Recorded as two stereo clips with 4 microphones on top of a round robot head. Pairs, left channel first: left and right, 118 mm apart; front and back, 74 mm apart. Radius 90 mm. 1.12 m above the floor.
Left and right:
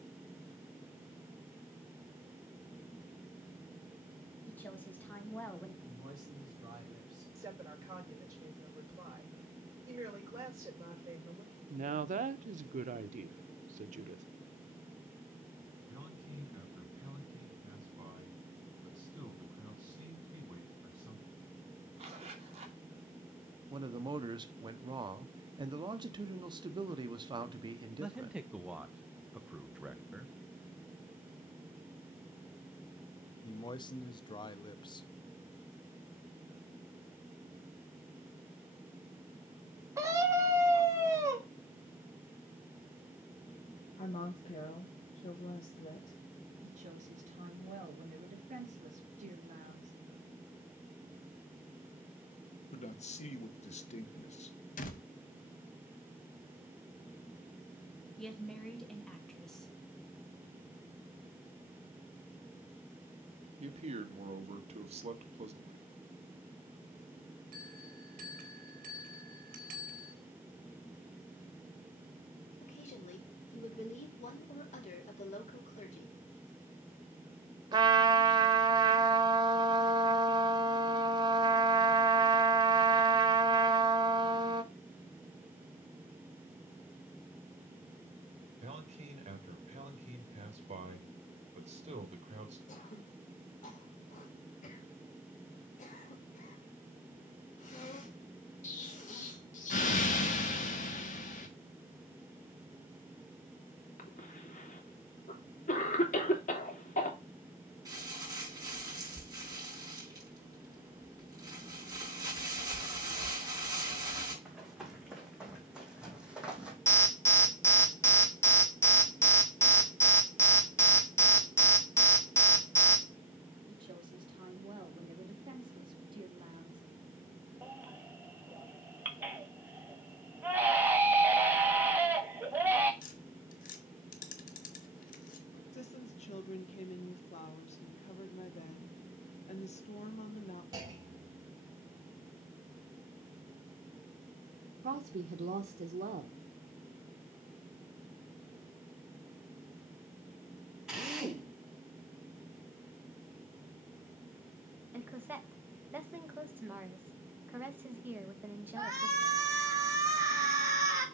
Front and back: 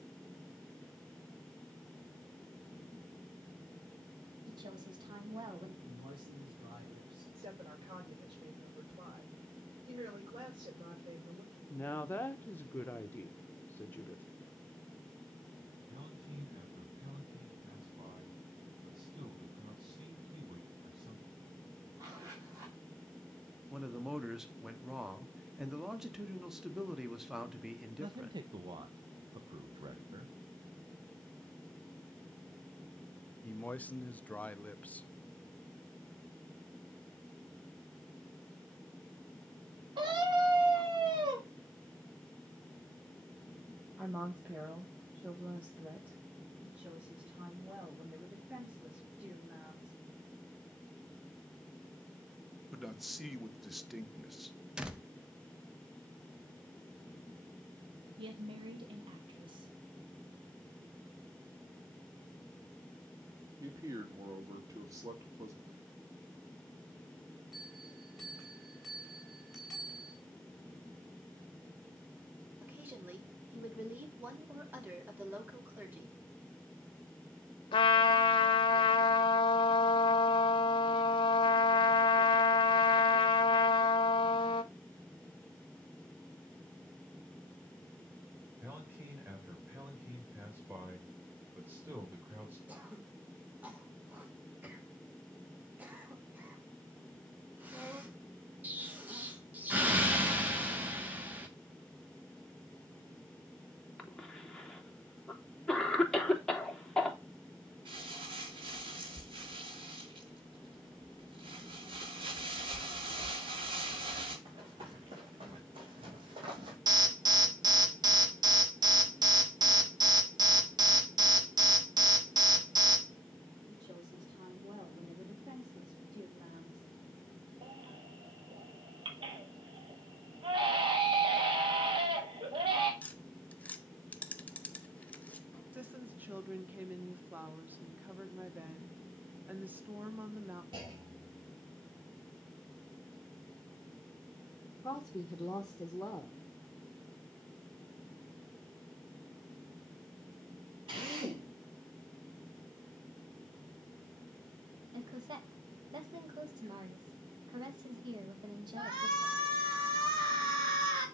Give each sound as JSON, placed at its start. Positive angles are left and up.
{"t": 4.5, "sound": "a woman speaking", "azimuth_deg": 165, "distance_m": 2.0}
{"t": 5.8, "sound": "a man speaking", "azimuth_deg": -160, "distance_m": 3.5}
{"t": 7.3, "sound": "a woman speaking", "azimuth_deg": -155, "distance_m": 4.0}
{"t": 11.7, "sound": "a woman speaking", "azimuth_deg": -75, "distance_m": 0.6}
{"t": 15.9, "sound": "a man speaking", "azimuth_deg": -145, "distance_m": 4.0}
{"t": 22.0, "sound": "a zipper", "azimuth_deg": -125, "distance_m": 1.9}
{"t": 23.7, "sound": "a man speaking", "azimuth_deg": -105, "distance_m": 0.8}
{"t": 28.0, "sound": "a man speaking", "azimuth_deg": -170, "distance_m": 0.7}
{"t": 33.4, "sound": "a man speaking", "azimuth_deg": 60, "distance_m": 0.6}
{"t": 40.0, "sound": "a scream", "azimuth_deg": -155, "distance_m": 2.5}
{"t": 44.0, "sound": "a woman speaking", "azimuth_deg": 110, "distance_m": 1.7}
{"t": 46.6, "sound": "a woman speaking", "azimuth_deg": -105, "distance_m": 3.0}
{"t": 52.7, "sound": "a man speaking", "azimuth_deg": 90, "distance_m": 1.3}
{"t": 54.8, "sound": "a door slam", "azimuth_deg": 100, "distance_m": 1.0}
{"t": 58.2, "sound": "a woman speaking", "azimuth_deg": 175, "distance_m": 1.3}
{"t": 63.6, "sound": "a man speaking", "azimuth_deg": -125, "distance_m": 1.3}
{"t": 67.5, "sound": "a bell", "azimuth_deg": -90, "distance_m": 1.2}
{"t": 72.6, "sound": "a woman speaking", "azimuth_deg": 115, "distance_m": 3.0}
{"t": 77.7, "sound": "a trumpet", "azimuth_deg": -30, "distance_m": 0.6}
{"t": 88.6, "sound": "a man speaking", "azimuth_deg": -115, "distance_m": 2.0}
{"t": 92.7, "sound": "throat clearing", "azimuth_deg": 110, "distance_m": 2.0}
{"t": 98.6, "sound": "an explosion", "azimuth_deg": 110, "distance_m": 1.5}
{"t": 104.0, "sound": "a cough", "azimuth_deg": 75, "distance_m": 3.0}
{"t": 107.8, "sound": "crumpling", "azimuth_deg": -150, "distance_m": 3.5}
{"t": 114.5, "sound": "running footsteps", "azimuth_deg": -175, "distance_m": 3.5}
{"t": 116.9, "sound": "an alarm", "azimuth_deg": 155, "distance_m": 2.0}
{"t": 123.7, "sound": "a woman speaking", "azimuth_deg": -140, "distance_m": 2.5}
{"t": 127.6, "sound": "a baby crying", "azimuth_deg": -165, "distance_m": 1.4}
{"t": 133.0, "sound": "tapping", "azimuth_deg": 65, "distance_m": 0.8}
{"t": 135.7, "sound": "a woman speaking", "azimuth_deg": 110, "distance_m": 1.1}
{"t": 140.7, "sound": "a clunk", "azimuth_deg": -150, "distance_m": 2.0}
{"t": 144.8, "sound": "a woman speaking", "azimuth_deg": -80, "distance_m": 0.7}
{"t": 150.9, "sound": "a drill", "azimuth_deg": -175, "distance_m": 3.5}
{"t": 154.9, "sound": "a woman speaking", "azimuth_deg": -165, "distance_m": 1.4}
{"t": 158.8, "sound": "a shout", "azimuth_deg": -155, "distance_m": 4.5}